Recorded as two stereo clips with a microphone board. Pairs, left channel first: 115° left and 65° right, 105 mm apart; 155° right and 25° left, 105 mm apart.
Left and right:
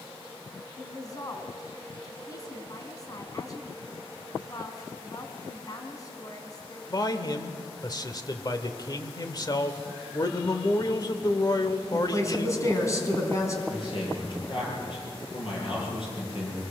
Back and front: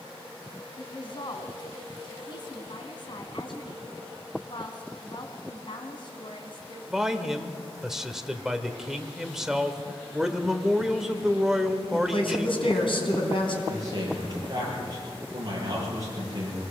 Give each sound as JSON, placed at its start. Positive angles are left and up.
{"t": 0.8, "sound": "a woman speaking", "azimuth_deg": 165, "distance_m": 3.0}
{"t": 6.9, "sound": "a man speaking", "azimuth_deg": 105, "distance_m": 1.4}
{"t": 11.9, "sound": "a woman speaking", "azimuth_deg": 170, "distance_m": 4.0}
{"t": 13.7, "sound": "a man speaking", "azimuth_deg": 75, "distance_m": 10.0}